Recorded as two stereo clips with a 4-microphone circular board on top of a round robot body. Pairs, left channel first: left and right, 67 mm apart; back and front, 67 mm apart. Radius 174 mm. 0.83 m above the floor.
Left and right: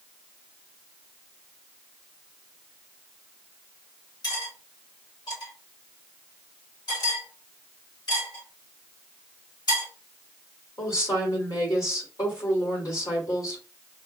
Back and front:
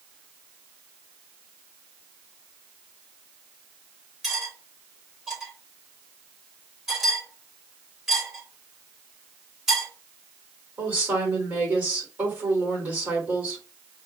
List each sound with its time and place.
4.2 s cutlery clinking: 85° left, 2.0 m
10.8 s a woman speaking: 65° left, 2.5 m